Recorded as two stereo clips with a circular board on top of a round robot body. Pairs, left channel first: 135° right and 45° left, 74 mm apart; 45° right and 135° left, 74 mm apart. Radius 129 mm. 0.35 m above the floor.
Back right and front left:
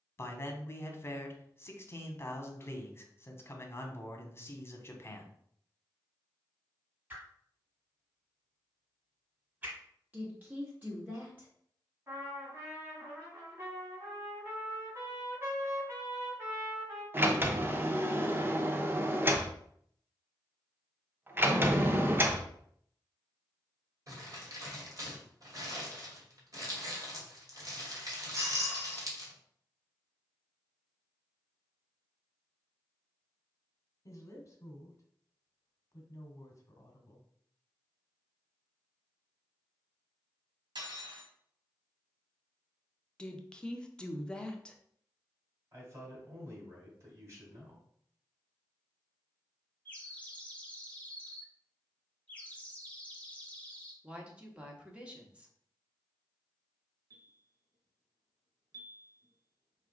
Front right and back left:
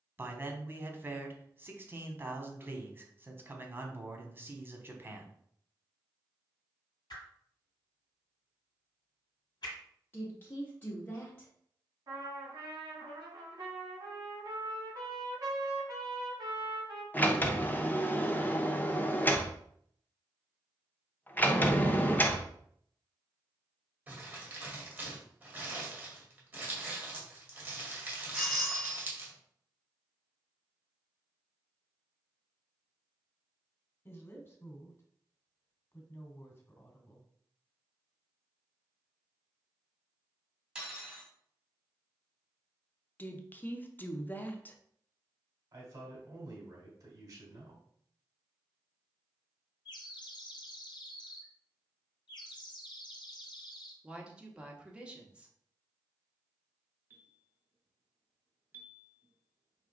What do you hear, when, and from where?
0.2 s a man speaking: 175° right, 1.1 m
7.1 s a whoosh: 20° right, 1.4 m
10.1 s a woman speaking: 5° right, 1.3 m
12.1 s a trumpet: 100° left, 1.9 m
17.1 s a sliding door: 5° left, 0.8 m
24.1 s crumpling: 75° left, 1.9 m
28.3 s a doorbell: 55° left, 1.9 m
34.0 s a woman speaking: 100° right, 1.5 m
40.8 s cutlery clinking: 60° left, 1.6 m
43.2 s a woman speaking: 70° right, 0.8 m
45.7 s a man speaking: 95° left, 2.5 m
49.9 s a bird: 65° right, 0.9 m
54.0 s a woman speaking: 85° left, 1.2 m
57.1 s a bell: 75° left, 1.1 m